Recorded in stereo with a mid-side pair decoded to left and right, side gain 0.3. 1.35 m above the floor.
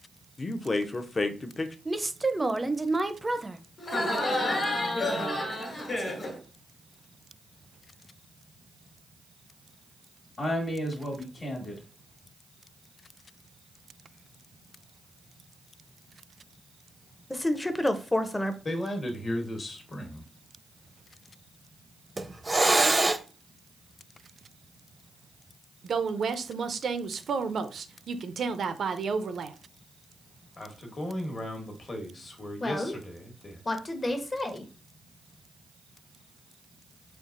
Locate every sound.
0.4 s a man speaking: 45° left, 0.6 m
1.9 s a woman speaking: 15° right, 0.5 m
3.8 s laughter: 70° left, 1.4 m
10.4 s a woman speaking: 60° left, 1.4 m
17.3 s a woman speaking: 25° left, 0.6 m
18.6 s a man speaking: 55° left, 1.2 m
22.2 s a hiss: 20° right, 0.5 m
25.8 s a woman speaking: 65° right, 0.5 m
30.6 s a man speaking: 50° left, 1.2 m
32.6 s a woman speaking: 45° left, 0.9 m